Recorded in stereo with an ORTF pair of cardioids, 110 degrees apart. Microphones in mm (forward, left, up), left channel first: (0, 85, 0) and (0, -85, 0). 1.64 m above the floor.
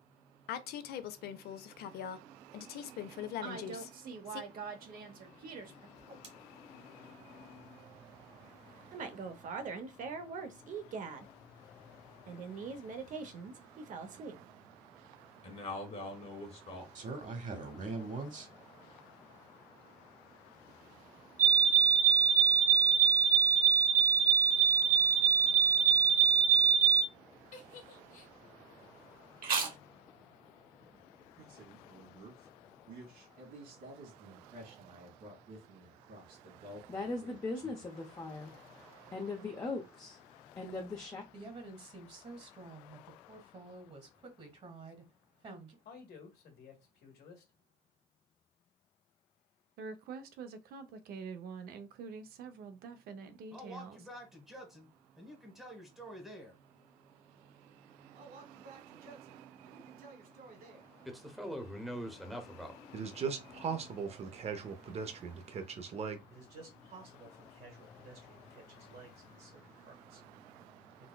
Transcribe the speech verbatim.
Add two tablespoonfuls of caviar and a teaspoonful of lemon I juice. I don't see why see- God should answer Peter's prayer. I might go farther and fare worse, egad. And in these meditations he fell asleep. And now thou knowest all. Sir, I had a ram once. At least that is the impression I have brought with me across the gulf. That is the business of the fire, and of the oaks, and of the shack. The evidence seemed so strong that the poor fellow was quickly tried, found... I do, said the ex-pugilist. The request was a complicated one, including several definite details. I'll walk you back to Judson, and you can tell your story there. I'll walk you back to Judson, and you can tell your story there. It's the fellow who knows enough about it. It is just possible for the casual pedestrian to catch his leg. It is just possible for the casual pedestrian to catch his legs in certain parts.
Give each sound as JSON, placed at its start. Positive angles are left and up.
{"t": 0.5, "sound": "a woman speaking", "azimuth_deg": 70, "distance_m": 0.5}
{"t": 3.4, "sound": "a woman speaking", "azimuth_deg": -60, "distance_m": 0.9}
{"t": 6.0, "sound": "a whoosh", "azimuth_deg": -40, "distance_m": 1.2}
{"t": 8.9, "sound": "a woman speaking", "azimuth_deg": -50, "distance_m": 0.7}
{"t": 15.4, "sound": "a man speaking", "azimuth_deg": 40, "distance_m": 1.6}
{"t": 16.9, "sound": "a man speaking", "azimuth_deg": -50, "distance_m": 1.0}
{"t": 21.4, "sound": "a fire alarm", "azimuth_deg": -65, "distance_m": 1.9}
{"t": 27.5, "sound": "a giggle", "azimuth_deg": 50, "distance_m": 1.1}
{"t": 29.4, "sound": "chewing", "azimuth_deg": -55, "distance_m": 0.9}
{"t": 31.4, "sound": "a man speaking", "azimuth_deg": -65, "distance_m": 1.9}
{"t": 33.4, "sound": "a man speaking", "azimuth_deg": -65, "distance_m": 1.9}
{"t": 36.9, "sound": "a woman speaking", "azimuth_deg": 25, "distance_m": 0.7}
{"t": 41.3, "sound": "a woman speaking", "azimuth_deg": -40, "distance_m": 1.2}
{"t": 45.9, "sound": "a man speaking", "azimuth_deg": 70, "distance_m": 1.4}
{"t": 49.8, "sound": "a woman speaking", "azimuth_deg": -65, "distance_m": 0.6}
{"t": 53.5, "sound": "a man speaking", "azimuth_deg": 0, "distance_m": 1.1}
{"t": 58.1, "sound": "a man speaking", "azimuth_deg": -60, "distance_m": 1.3}
{"t": 61.0, "sound": "a man speaking", "azimuth_deg": 0, "distance_m": 0.8}
{"t": 62.9, "sound": "a man speaking", "azimuth_deg": -40, "distance_m": 0.5}
{"t": 66.3, "sound": "a man speaking", "azimuth_deg": -65, "distance_m": 1.5}